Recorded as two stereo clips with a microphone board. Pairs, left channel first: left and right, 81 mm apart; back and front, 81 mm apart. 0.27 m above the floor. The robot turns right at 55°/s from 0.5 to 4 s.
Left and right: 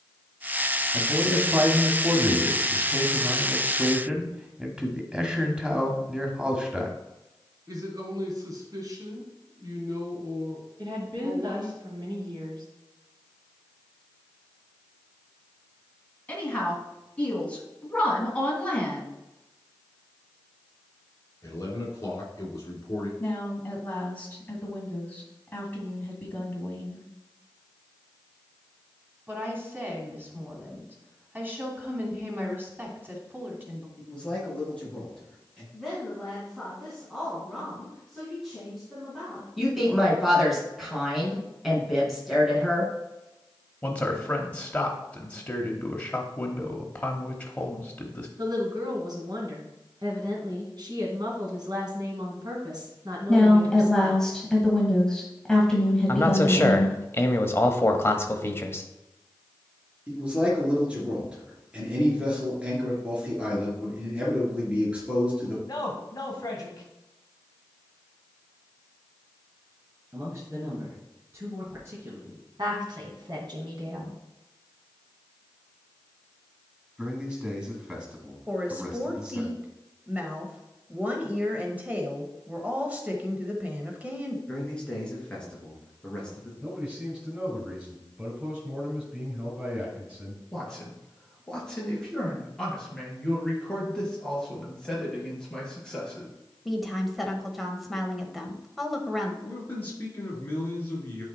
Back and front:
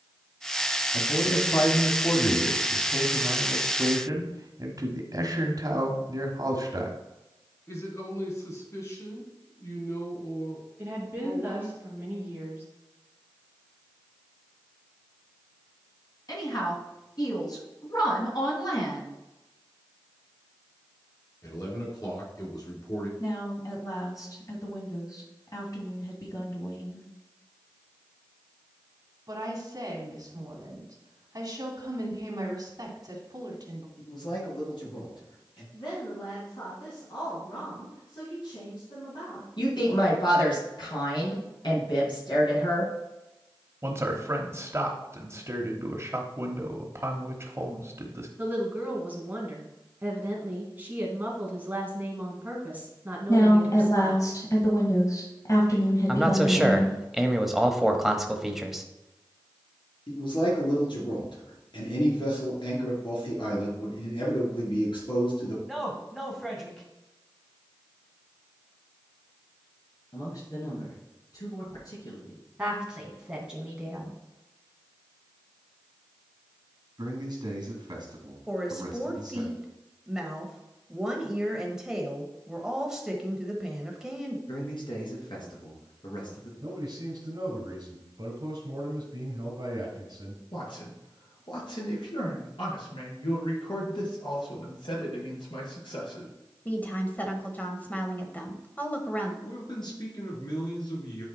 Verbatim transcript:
Ein bodensfreies Vorbild ist sogenannte excursion into the Eschental near Hallstatt. Is it only suspicion, you know, or It had been thus for many years. Anyhow, eels run on land. At eleven o'clock, it was reported. Now, at last, at the windows, afternoon had begun to wane. But I say, Miss Morland, I shall come and pay my respects at Fullerton. It was like a little Gibraltar. Then the lad thought this all wrong, so he changed them about. You think my father's kind? And Bibb stared at her. Once our friend stopped and stared into a shop window upon which Holmes did the The little girl was a wonder. Evidently, she had muffled his last name on purpose, not knowing Now, it herself. At last, at the windows, afternoon had I'm begun not so to sure. Wane. Amory was all for classical features. It was like a little Gibraltar, and any vessel anchored off the islet would inevitably be exposed to the... No, no, Frederick. Amongst the number, two more particularly. Exactly, said Jimmy Dale. During these days of festival, for his four feet, mouth, one ear, and tail were all sticking to the pan of candy. During these days of festival, the rest of the... Nobody seems to know the reason, but a post-mortem is being held by Atkinson. Watson, Watson, if you're an honest man, you'll record this also and set it against my successes. Meantime, said Uncle John, smiling at them, I'll look around. You have been speaking of millions of years.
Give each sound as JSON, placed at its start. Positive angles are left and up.
{"t": 0.9, "sound": "a man speaking", "azimuth_deg": 180, "distance_m": 1.5}
{"t": 7.7, "sound": "a woman speaking", "azimuth_deg": -130, "distance_m": 2.5}
{"t": 10.8, "sound": "a woman speaking", "azimuth_deg": -65, "distance_m": 3.0}
{"t": 16.3, "sound": "a woman speaking", "azimuth_deg": 160, "distance_m": 2.5}
{"t": 21.4, "sound": "a man speaking", "azimuth_deg": 140, "distance_m": 2.5}
{"t": 23.2, "sound": "a woman speaking", "azimuth_deg": 155, "distance_m": 2.5}
{"t": 29.3, "sound": "a woman speaking", "azimuth_deg": -30, "distance_m": 2.0}
{"t": 34.0, "sound": "a man speaking", "azimuth_deg": 165, "distance_m": 4.5}
{"t": 35.7, "sound": "a woman speaking", "azimuth_deg": 180, "distance_m": 3.0}
{"t": 39.6, "sound": "a woman speaking", "azimuth_deg": 180, "distance_m": 3.5}
{"t": 43.8, "sound": "a man speaking", "azimuth_deg": 30, "distance_m": 1.0}
{"t": 48.4, "sound": "a woman speaking", "azimuth_deg": -65, "distance_m": 2.0}
{"t": 53.3, "sound": "a woman speaking", "azimuth_deg": 170, "distance_m": 1.4}
{"t": 56.1, "sound": "a man speaking", "azimuth_deg": 85, "distance_m": 1.0}
{"t": 60.1, "sound": "a man speaking", "azimuth_deg": -165, "distance_m": 3.5}
{"t": 65.7, "sound": "a man speaking", "azimuth_deg": 105, "distance_m": 1.9}
{"t": 70.1, "sound": "a man speaking", "azimuth_deg": -150, "distance_m": 2.5}
{"t": 72.6, "sound": "a woman speaking", "azimuth_deg": -80, "distance_m": 2.5}
{"t": 77.0, "sound": "a man speaking", "azimuth_deg": -20, "distance_m": 3.0}
{"t": 78.5, "sound": "a woman speaking", "azimuth_deg": -70, "distance_m": 1.3}
{"t": 84.5, "sound": "a man speaking", "azimuth_deg": 170, "distance_m": 3.0}
{"t": 86.6, "sound": "a man speaking", "azimuth_deg": -15, "distance_m": 2.0}
{"t": 90.5, "sound": "a man speaking", "azimuth_deg": 170, "distance_m": 3.5}
{"t": 96.7, "sound": "a woman speaking", "azimuth_deg": 180, "distance_m": 1.1}
{"t": 99.4, "sound": "a man speaking", "azimuth_deg": 155, "distance_m": 3.5}